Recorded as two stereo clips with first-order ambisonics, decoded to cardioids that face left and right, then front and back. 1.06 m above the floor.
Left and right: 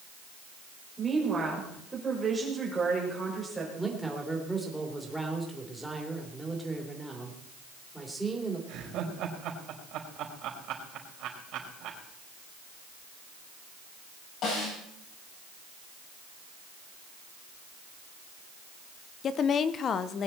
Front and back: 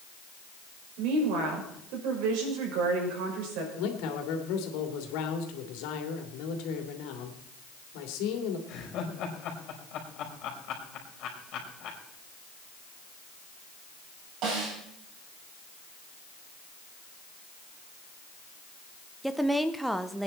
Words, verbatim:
Meanwhile, the provisions regarding contraceptive... Licht, however, Percival was roused to a desire of military renown by seeing in the... Yet the main cause lay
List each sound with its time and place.
1.0 s a woman speaking: 170° right, 5.5 m
3.8 s a man speaking: straight ahead, 3 m
8.7 s laughter: 45° right, 4.5 m
14.4 s a snare drum: 140° left, 7 m
19.2 s a woman speaking: 95° left, 0.7 m